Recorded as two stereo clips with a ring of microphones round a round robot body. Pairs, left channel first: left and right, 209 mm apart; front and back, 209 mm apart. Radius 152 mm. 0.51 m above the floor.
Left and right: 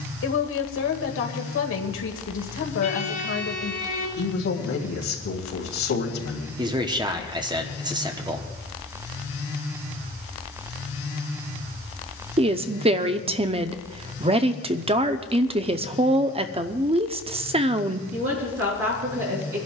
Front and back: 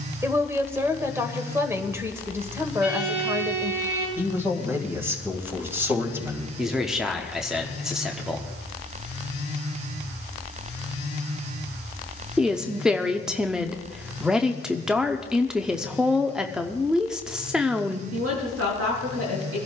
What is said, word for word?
It will be observed that Doctor Fleming treats the distemper as a kind of inf- He was already a skillful swordsman. He's very shy, I said, susceptible. He is very timid, ready to dart into his hole at the least sound. He went to South Africa as a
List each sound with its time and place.
0.2 s a woman speaking: 100° left, 2.0 m
2.8 s a violin: 145° left, 6 m
4.2 s a man speaking: 100° left, 3 m
6.6 s a man speaking: 95° right, 1.2 m
12.4 s a woman speaking: 95° right, 0.7 m
18.1 s a woman speaking: 140° right, 6 m